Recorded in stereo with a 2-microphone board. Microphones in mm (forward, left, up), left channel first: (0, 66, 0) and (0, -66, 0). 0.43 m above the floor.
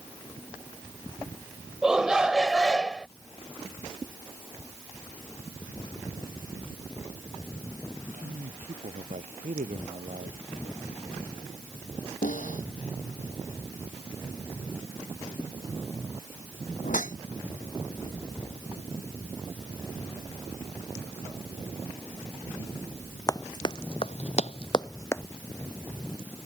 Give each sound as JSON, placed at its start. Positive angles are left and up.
{"t": 1.8, "sound": "a shout", "side_deg": -5}
{"t": 8.1, "sound": "a man speaking", "side_deg": -85}
{"t": 12.2, "sound": "a snare drum", "side_deg": 85}
{"t": 16.8, "sound": "a whoosh", "side_deg": 75}
{"t": 23.3, "sound": "running footsteps", "side_deg": 30}